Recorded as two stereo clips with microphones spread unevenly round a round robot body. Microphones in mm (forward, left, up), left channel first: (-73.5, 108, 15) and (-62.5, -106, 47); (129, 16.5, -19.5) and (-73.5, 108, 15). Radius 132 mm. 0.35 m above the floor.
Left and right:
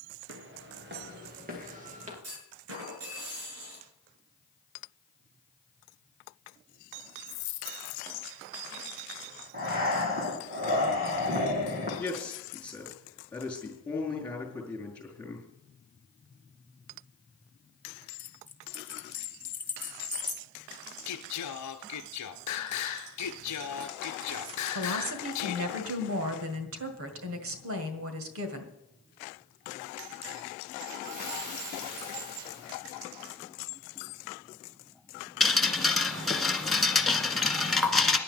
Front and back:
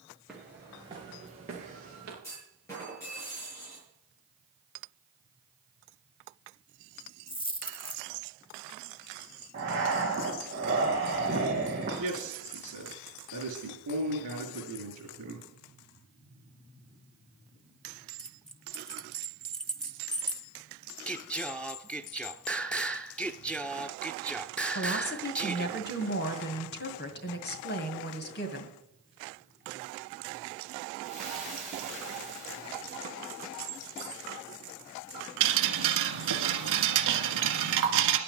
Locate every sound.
0.3 s footsteps: 115° right, 3.5 m; by 2.1 s 145° right, 5.5 m
2.2 s a clunk: 105° right, 6 m
7.3 s a dropped coin: 45° left, 1.1 m
9.5 s breathing: 135° right, 4 m
12.0 s a man speaking: 175° left, 5.5 m
18.2 s keys jangling: 40° left, 0.8 m
21.1 s singing: 65° left, 0.9 m
24.8 s a woman speaking: 65° right, 1.9 m
31.0 s frying: 90° right, 9 m
35.4 s dripping: 175° right, 1.7 m